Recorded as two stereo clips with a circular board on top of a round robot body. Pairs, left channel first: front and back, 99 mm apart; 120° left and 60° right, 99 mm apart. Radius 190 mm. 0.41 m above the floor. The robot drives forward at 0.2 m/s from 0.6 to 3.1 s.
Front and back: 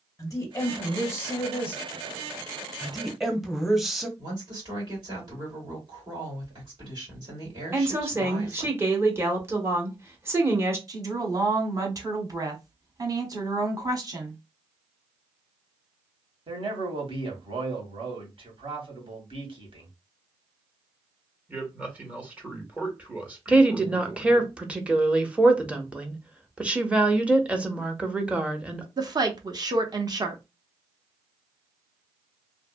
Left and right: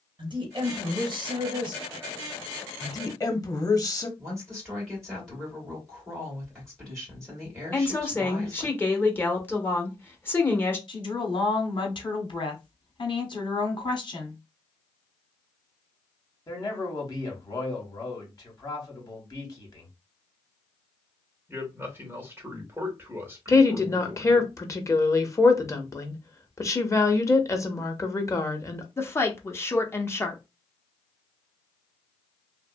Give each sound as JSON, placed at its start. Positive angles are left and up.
{"t": 0.2, "sound": "a woman speaking", "azimuth_deg": -50, "distance_m": 1.5}
{"t": 2.8, "sound": "a woman speaking", "azimuth_deg": 90, "distance_m": 1.0}
{"t": 4.2, "sound": "a woman speaking", "azimuth_deg": -155, "distance_m": 2.0}
{"t": 7.7, "sound": "a woman speaking", "azimuth_deg": 160, "distance_m": 1.2}
{"t": 10.9, "sound": "a woman speaking", "azimuth_deg": 135, "distance_m": 1.1}
{"t": 16.5, "sound": "a man speaking", "azimuth_deg": 170, "distance_m": 1.6}
{"t": 21.5, "sound": "a man speaking", "azimuth_deg": -115, "distance_m": 1.4}
{"t": 23.5, "sound": "a woman speaking", "azimuth_deg": 115, "distance_m": 0.8}
{"t": 29.0, "sound": "a woman speaking", "azimuth_deg": 170, "distance_m": 0.9}